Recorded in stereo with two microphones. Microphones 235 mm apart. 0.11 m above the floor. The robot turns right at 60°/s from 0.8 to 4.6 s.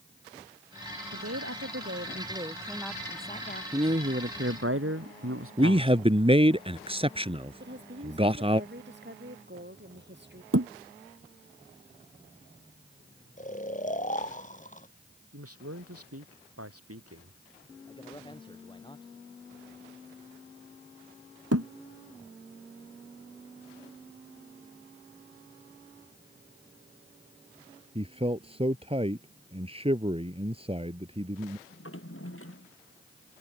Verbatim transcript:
Brigade after brigade in blue came up and sat down. He knew he would appear brighter when it was we have been made an exception of and got out. Every discovery of gold in the history. You must learn to speak by speaking. I get a rough answer, do I not? He felt so tight and shivery inside that he didn't...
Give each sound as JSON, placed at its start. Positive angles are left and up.
{"t": 1.1, "sound": "a woman speaking", "azimuth_deg": -100}
{"t": 3.7, "sound": "a man speaking", "azimuth_deg": -160}
{"t": 5.6, "sound": "a man speaking", "side_deg": -25}
{"t": 7.6, "sound": "a woman speaking", "side_deg": -45}
{"t": 10.5, "sound": "a thud", "side_deg": -70}
{"t": 13.4, "sound": "snoring", "side_deg": 35}
{"t": 15.3, "sound": "a man speaking", "side_deg": -80}
{"t": 17.9, "sound": "a man speaking", "side_deg": 20}
{"t": 21.5, "sound": "a thud", "side_deg": -85}
{"t": 27.9, "sound": "a man speaking", "side_deg": -25}
{"t": 31.7, "sound": "a drawer", "side_deg": 65}